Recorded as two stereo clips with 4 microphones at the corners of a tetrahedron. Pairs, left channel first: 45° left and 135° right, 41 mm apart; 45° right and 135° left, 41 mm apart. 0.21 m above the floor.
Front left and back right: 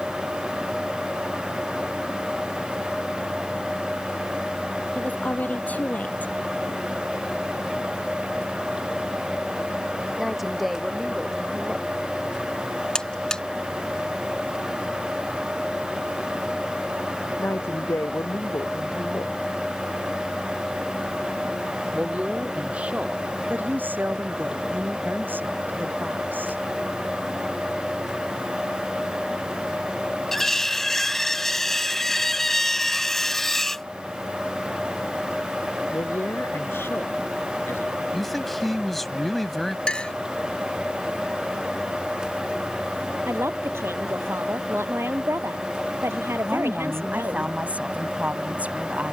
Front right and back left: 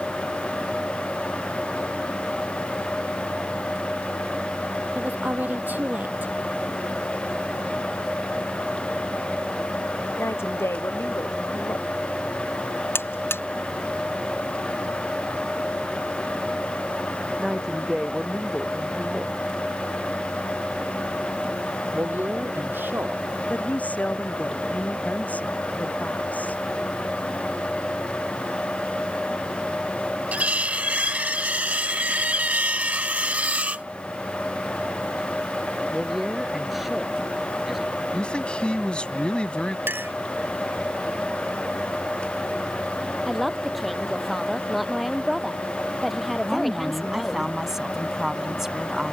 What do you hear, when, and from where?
5.0 s a woman speaking: 95° left
10.2 s a woman speaking: 50° right
12.9 s a buzzer: 30° right
17.4 s a woman speaking: 60° left
21.9 s a man speaking: 165° left
23.5 s a woman speaking: 95° right
30.3 s cutlery clinking: 120° left
35.9 s a man speaking: 50° left
38.1 s a man speaking: 35° right
39.9 s a clink: 110° left
43.3 s a man speaking: 135° right
46.5 s a woman speaking: 150° right